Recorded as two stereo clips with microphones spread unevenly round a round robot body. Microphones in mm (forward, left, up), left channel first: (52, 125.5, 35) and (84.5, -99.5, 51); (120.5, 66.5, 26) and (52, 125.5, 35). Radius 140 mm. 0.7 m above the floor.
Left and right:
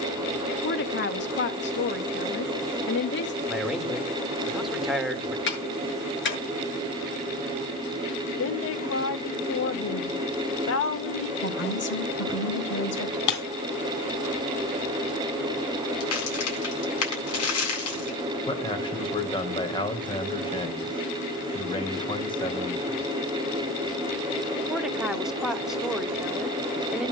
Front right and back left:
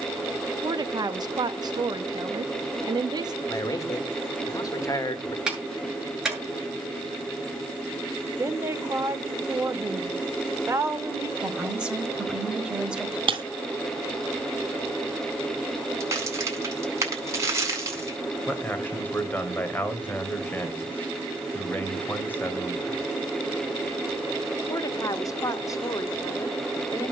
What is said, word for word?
Mordecai was quite the storyteller, and in this by arrangement, he once retired. Then they cried for him, Valerie. Well, I'm sorry, okay, I'm sorry. What actions were done by Alexander Janney, who reigned twenty-seven years? Mordecai was quite the storyteller, and in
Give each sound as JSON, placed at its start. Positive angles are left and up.
{"t": 0.6, "sound": "a woman speaking", "azimuth_deg": 105, "distance_m": 1.3}
{"t": 3.5, "sound": "a man speaking", "azimuth_deg": 10, "distance_m": 3.0}
{"t": 5.5, "sound": "a clap", "azimuth_deg": 55, "distance_m": 9.0}
{"t": 8.4, "sound": "a woman speaking", "azimuth_deg": 75, "distance_m": 2.5}
{"t": 11.4, "sound": "a woman speaking", "azimuth_deg": 60, "distance_m": 4.0}
{"t": 13.3, "sound": "breaking glass", "azimuth_deg": 115, "distance_m": 2.5}
{"t": 16.0, "sound": "a crack", "azimuth_deg": 80, "distance_m": 8.5}
{"t": 18.5, "sound": "a man speaking", "azimuth_deg": 30, "distance_m": 3.5}
{"t": 24.7, "sound": "a woman speaking", "azimuth_deg": 5, "distance_m": 2.0}